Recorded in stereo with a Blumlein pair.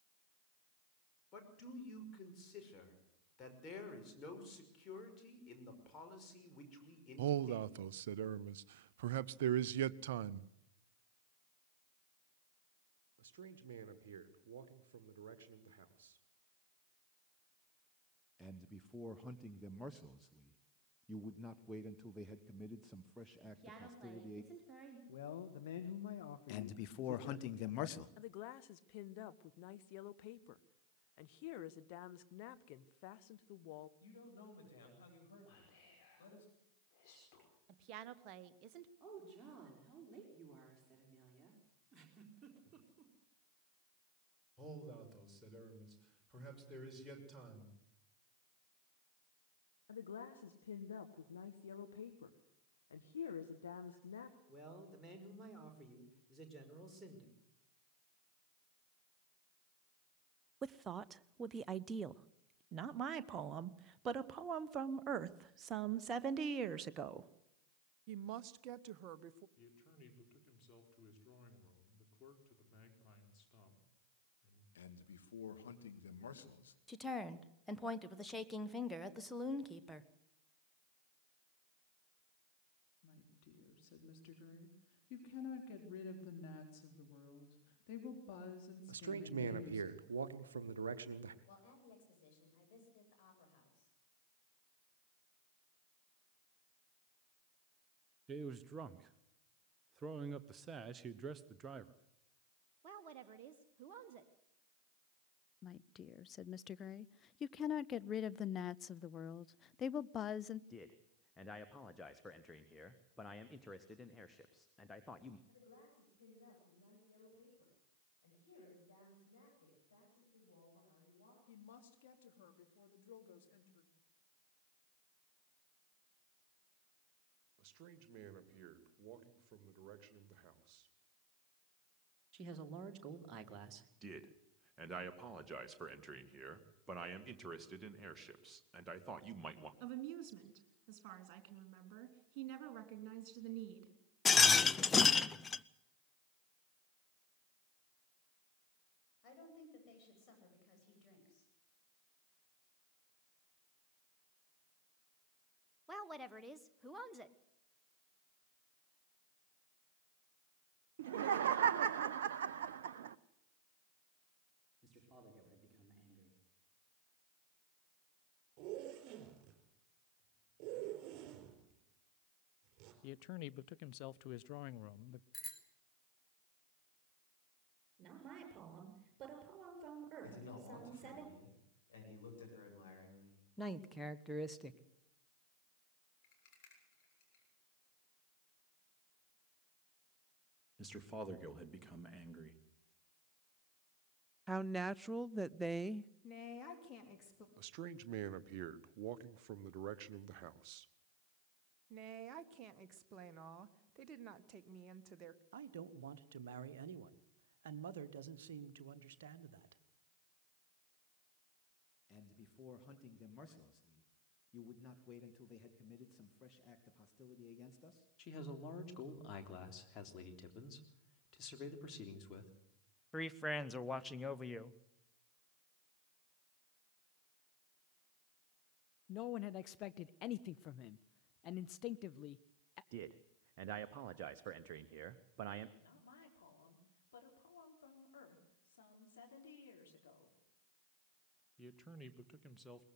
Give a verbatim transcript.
But do you consider that there is no security in the policy which we indicate? Hold, Athos, said Aramis. Perhaps there is yet time. A strange man appeared, walking from the direction of the house. And before hunting them mercilessly, you would not wait until they had committed some fresh act Piano of hostility? Isn't very... Well, the man whom I offered... And before hunting them mercilessly... And the glass is pinned up with nice yellow paper. And here is a damask napkin fastened to the wall. You don't know, madame, how you heard it. Let us... A piano playing isn't... Oh, John, how late you are, said Amelia. Hold, Athos, said Aramis. Perhaps there is yet time. And the glass is pinned up with nice yellow paper. And here is a damask napkin. Well, the man whom I offer you is a General Syndon. With thought, with the ideal. Not my poem, but a poem from Earth some seventy years ago. He must get to her before... The attorney betook himself to his drawing room, the clerk to the bank iron stump. And before hunting them mercilessly... She turned and pointed with a shaking finger at the saloon keeper. My dear, said Mister Gray, you cannot get rid of the gnats of the world. They will buzz and... A strange man appeared, walking from the direction of the... While at the exposition, I visited the opera house. Jay was drunk. Throwing up the sash, he addressed the driver. Well, whatever it is, who owns it? My dear, said Mister Gray, you cannot get rid of the gnats of the world. They will buzz and... Did, and I apologize for entering here, but I am interested in airships, and I thought you... The glass is pinned up with nice yellow paper, and here is a damask napkin fastened to the wall behind the wall. He must get to her before the Drogos enter. A strange man appeared, walking from the direction of the house. She has a large gold eyeglass. Did. And I apologize for entering here, but I am interested in airships, and I thought you might want... Of amusement, as far as I can remember, he never recognized the need. I don't think that they should suffer because he drinks. Well, whatever it is, who owns it? Mister Fothergill had become angry. The attorney betook himself to his drawing room. The... Not my poem, but a poem from Earth, some seven... And he looked at her admiringly. Ninth characteristic. Mister Fothergill had become angry. How natural that they... Nay, I can't explain... A strange man appeared, walking from the direction of the house. Nay, I can't explain all. They did not take me into their... I don't want to marry anyone, and Mother doesn't seem to understand that. And before hunting them mercilessly, you would not wait until they had committed some fresh act of hostility against us? She has a large gold eyeglass, has Lady Tippins, to survey the proceedings with. Three friends are watching over you. No one had expected anything from him, and instinctively... Did, and I apologize for entering here, but I am... Not my poem, but a poem from Earth some seventy years ago. The attorney betook himself...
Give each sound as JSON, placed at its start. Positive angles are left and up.
{"t": 1.3, "sound": "a man speaking", "azimuth_deg": 30, "distance_m": 6.0}
{"t": 7.2, "sound": "a man speaking", "azimuth_deg": -55, "distance_m": 0.7}
{"t": 13.2, "sound": "a man speaking", "azimuth_deg": -55, "distance_m": 1.5}
{"t": 18.4, "sound": "a man speaking", "azimuth_deg": 0, "distance_m": 1.0}
{"t": 23.4, "sound": "a woman speaking", "azimuth_deg": -10, "distance_m": 4.5}
{"t": 25.1, "sound": "a man speaking", "azimuth_deg": 60, "distance_m": 1.5}
{"t": 26.5, "sound": "a man speaking", "azimuth_deg": 45, "distance_m": 1.1}
{"t": 28.2, "sound": "a woman speaking", "azimuth_deg": 45, "distance_m": 1.0}
{"t": 34.0, "sound": "a man speaking", "azimuth_deg": 65, "distance_m": 9.0}
{"t": 35.5, "sound": "whispering", "azimuth_deg": 45, "distance_m": 5.0}
{"t": 37.7, "sound": "a woman speaking", "azimuth_deg": -40, "distance_m": 1.4}
{"t": 39.0, "sound": "a woman speaking", "azimuth_deg": -10, "distance_m": 6.0}
{"t": 41.9, "sound": "a giggle", "azimuth_deg": -20, "distance_m": 4.0}
{"t": 44.6, "sound": "a man speaking", "azimuth_deg": -5, "distance_m": 6.5}
{"t": 49.9, "sound": "a woman speaking", "azimuth_deg": 70, "distance_m": 1.3}
{"t": 54.5, "sound": "a man speaking", "azimuth_deg": 0, "distance_m": 5.5}
{"t": 60.6, "sound": "a woman speaking", "azimuth_deg": -20, "distance_m": 0.8}
{"t": 62.7, "sound": "a woman speaking", "azimuth_deg": -30, "distance_m": 1.1}
{"t": 68.1, "sound": "a woman speaking", "azimuth_deg": -40, "distance_m": 1.0}
{"t": 69.6, "sound": "a man speaking", "azimuth_deg": 30, "distance_m": 5.0}
{"t": 74.8, "sound": "a man speaking", "azimuth_deg": 65, "distance_m": 2.0}
{"t": 76.9, "sound": "a woman speaking", "azimuth_deg": 5, "distance_m": 1.6}
{"t": 83.0, "sound": "a woman speaking", "azimuth_deg": 45, "distance_m": 4.0}
{"t": 88.9, "sound": "a man speaking", "azimuth_deg": -70, "distance_m": 1.1}
{"t": 91.5, "sound": "a woman speaking", "azimuth_deg": 50, "distance_m": 8.0}
{"t": 98.3, "sound": "a man speaking", "azimuth_deg": -25, "distance_m": 1.0}
{"t": 102.8, "sound": "a woman speaking", "azimuth_deg": -35, "distance_m": 1.4}
{"t": 105.6, "sound": "a woman speaking", "azimuth_deg": 25, "distance_m": 0.6}
{"t": 110.7, "sound": "a man speaking", "azimuth_deg": 10, "distance_m": 1.4}
{"t": 115.5, "sound": "a woman speaking", "azimuth_deg": 70, "distance_m": 9.5}
{"t": 121.5, "sound": "a woman speaking", "azimuth_deg": 55, "distance_m": 3.5}
{"t": 127.6, "sound": "a man speaking", "azimuth_deg": -40, "distance_m": 2.5}
{"t": 132.3, "sound": "a man speaking", "azimuth_deg": -30, "distance_m": 2.5}
{"t": 134.0, "sound": "a man speaking", "azimuth_deg": -15, "distance_m": 2.0}
{"t": 139.8, "sound": "a woman speaking", "azimuth_deg": -45, "distance_m": 3.5}
{"t": 144.2, "sound": "a rattle", "azimuth_deg": 15, "distance_m": 0.7}
{"t": 149.2, "sound": "a woman speaking", "azimuth_deg": 35, "distance_m": 10.0}
{"t": 155.9, "sound": "a woman speaking", "azimuth_deg": 0, "distance_m": 1.4}
{"t": 161.0, "sound": "laughter", "azimuth_deg": -60, "distance_m": 0.6}
{"t": 164.8, "sound": "a man speaking", "azimuth_deg": -10, "distance_m": 4.5}
{"t": 168.6, "sound": "a zipper", "azimuth_deg": -40, "distance_m": 4.5}
{"t": 173.0, "sound": "a man speaking", "azimuth_deg": 45, "distance_m": 0.6}
{"t": 175.3, "sound": "a bicycle bell", "azimuth_deg": 10, "distance_m": 3.0}
{"t": 178.0, "sound": "a woman speaking", "azimuth_deg": -30, "distance_m": 8.0}
{"t": 180.2, "sound": "a man speaking", "azimuth_deg": 65, "distance_m": 9.5}
{"t": 183.6, "sound": "a man speaking", "azimuth_deg": 5, "distance_m": 1.4}
{"t": 186.2, "sound": "a rattle", "azimuth_deg": 50, "distance_m": 7.0}
{"t": 190.8, "sound": "a man speaking", "azimuth_deg": -5, "distance_m": 2.5}
{"t": 194.5, "sound": "a woman speaking", "azimuth_deg": -5, "distance_m": 0.5}
{"t": 196.2, "sound": "a woman speaking", "azimuth_deg": 25, "distance_m": 4.0}
{"t": 197.6, "sound": "a man speaking", "azimuth_deg": -45, "distance_m": 1.0}
{"t": 201.9, "sound": "a woman speaking", "azimuth_deg": -30, "distance_m": 1.5}
{"t": 205.5, "sound": "a man speaking", "azimuth_deg": -60, "distance_m": 1.2}
{"t": 212.1, "sound": "a man speaking", "azimuth_deg": 25, "distance_m": 2.5}
{"t": 218.2, "sound": "a man speaking", "azimuth_deg": 35, "distance_m": 3.5}
{"t": 223.1, "sound": "a man speaking", "azimuth_deg": 10, "distance_m": 1.1}
{"t": 229.1, "sound": "a man speaking", "azimuth_deg": 35, "distance_m": 0.6}
{"t": 232.9, "sound": "a man speaking", "azimuth_deg": -45, "distance_m": 0.8}
{"t": 235.8, "sound": "a woman speaking", "azimuth_deg": 65, "distance_m": 4.0}
{"t": 241.6, "sound": "a man speaking", "azimuth_deg": 0, "distance_m": 1.7}